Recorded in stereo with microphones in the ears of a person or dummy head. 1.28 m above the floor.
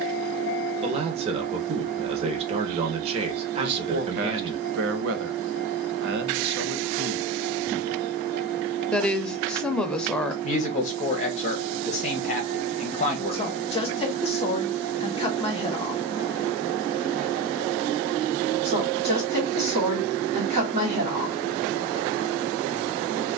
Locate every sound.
0.8 s a man speaking: 30° right (ahead or behind), 0.7 m
3.6 s a man speaking: 55° right (ahead or behind), 0.8 m
8.9 s a woman speaking: 5° left (ahead or behind), 0.5 m
10.4 s a woman speaking: 35° left (ahead or behind), 1.2 m
13.3 s a woman speaking: 25° left (ahead or behind), 1.2 m
18.6 s a woman speaking: 45° right (ahead or behind), 1.1 m